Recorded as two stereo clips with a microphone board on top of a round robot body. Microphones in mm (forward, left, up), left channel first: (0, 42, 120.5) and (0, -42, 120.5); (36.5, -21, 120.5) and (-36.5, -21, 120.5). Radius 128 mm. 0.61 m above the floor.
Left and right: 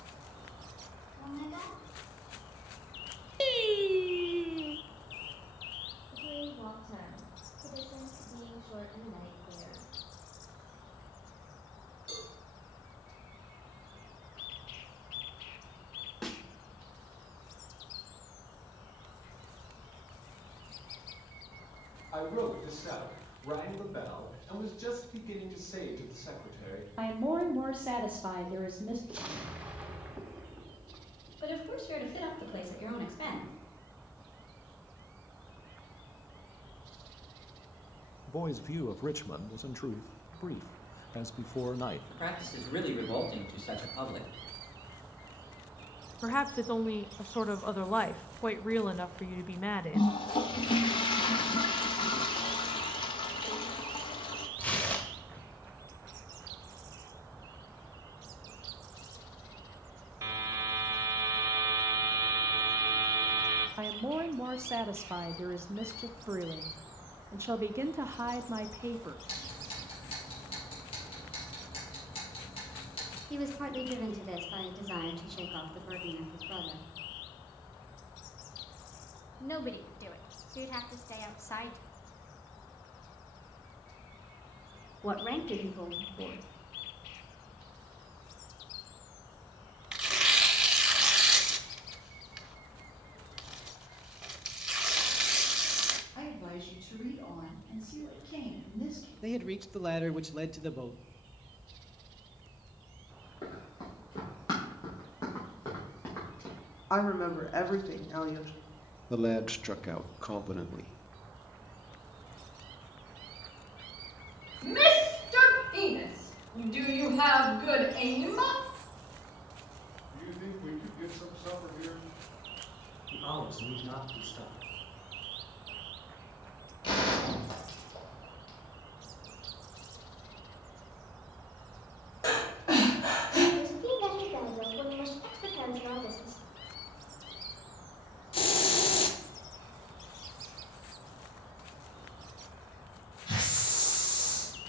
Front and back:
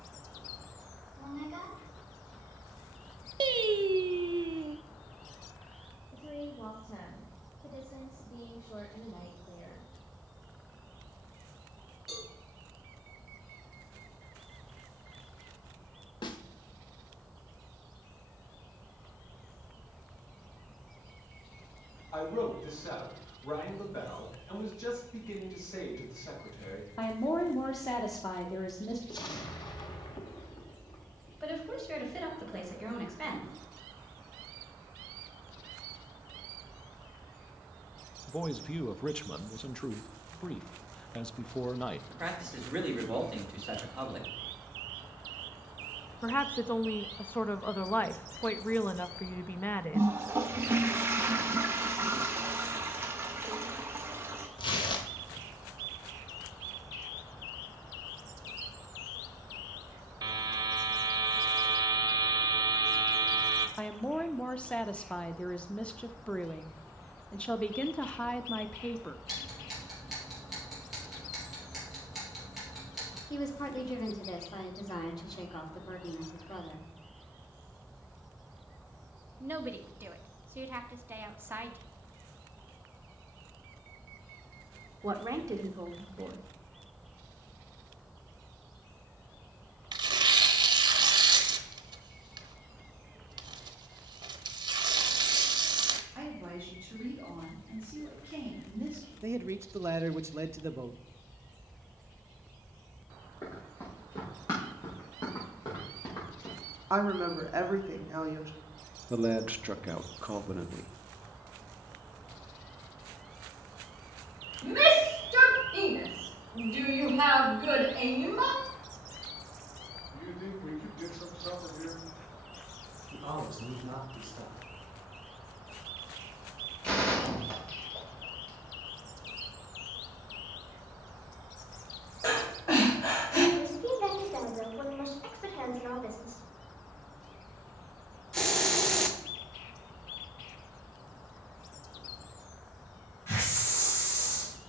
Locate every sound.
1.2 s a woman speaking: 100° left, 3 m
3.4 s singing: 175° right, 0.5 m
6.1 s a woman speaking: 40° left, 1.7 m
12.1 s a cowbell: 90° left, 6 m
16.2 s a snare drum: 5° left, 0.8 m
22.1 s a man speaking: 40° left, 4.5 m
27.0 s a woman speaking: 20° right, 1.5 m
29.1 s an explosion: 15° right, 1.3 m
31.4 s a woman speaking: 85° left, 3 m
38.3 s a man speaking: 70° left, 0.6 m
42.1 s a man speaking: 105° left, 2.5 m
46.2 s a woman speaking: 35° left, 0.7 m
49.9 s a toilet flushing: 115° left, 0.6 m
54.6 s tearing paper: 15° left, 0.6 m
60.2 s a buzzer: 145° right, 0.6 m
63.8 s a woman speaking: 60° right, 0.7 m
69.3 s ticking: 95° left, 3.5 m
73.3 s a woman speaking: 5° left, 2.5 m
79.4 s a woman speaking: 130° left, 1.3 m
85.0 s a woman speaking: 150° left, 1.4 m
89.9 s tearing paper: 170° right, 0.8 m
96.2 s a woman speaking: 115° left, 2.5 m
99.2 s a man speaking: 175° right, 0.7 m
103.4 s running footsteps: 60° left, 5 m; by 106.5 s 20° left, 5 m
106.9 s a woman speaking: 140° left, 1.4 m
109.1 s a man speaking: 165° left, 0.8 m
114.6 s a shout: 130° left, 4.5 m
120.1 s a man speaking: 20° left, 5 m
123.1 s a man speaking: 155° left, 3.5 m
126.8 s a gunshot: 75° left, 3 m
132.2 s breathing: 45° left, 3.5 m
133.6 s a woman speaking: 65° left, 3 m
138.3 s a hiss: 85° left, 0.9 m
143.3 s a hiss: 60° left, 2.5 m